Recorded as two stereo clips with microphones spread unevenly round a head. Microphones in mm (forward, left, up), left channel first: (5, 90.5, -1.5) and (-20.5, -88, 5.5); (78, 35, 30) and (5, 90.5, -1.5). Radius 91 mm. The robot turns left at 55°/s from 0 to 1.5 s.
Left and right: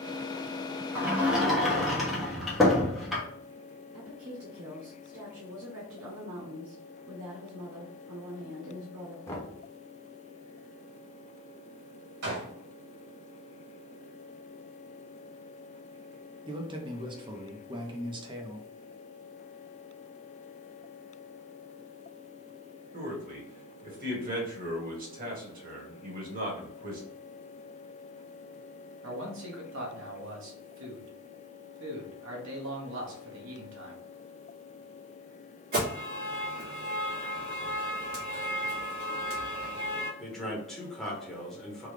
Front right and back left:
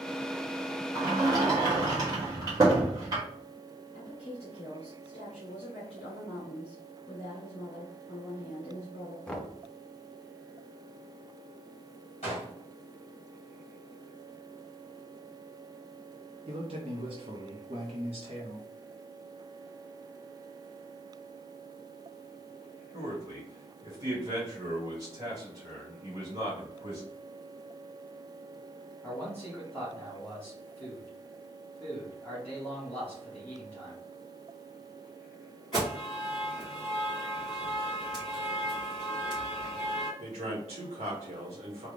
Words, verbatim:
At the Keita Kills, a statue was erected on the mountains with that of his mother on one hand and his brother. He looked at me wistfully, wagging his tail. Assuredly, if the adventurer was taciturn, he was not inquisitive. Our one secret thought now was food. Food, our day-long lust for the eating time. They drank two cocktails and found...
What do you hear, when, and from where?
0.9 s a sliding door: 150° right, 1.0 m; by 3.2 s straight behind, 1.0 m
3.9 s a woman speaking: 75° right, 0.9 m
9.3 s knocking: 10° left, 0.7 m
12.2 s a gunshot: 95° right, 1.9 m
16.5 s a man speaking: 165° right, 0.6 m
22.9 s a man speaking: 140° right, 1.5 m
29.0 s a man speaking: 120° right, 1.3 m
35.7 s an alarm: 120° right, 1.7 m
40.2 s a man speaking: 170° left, 0.9 m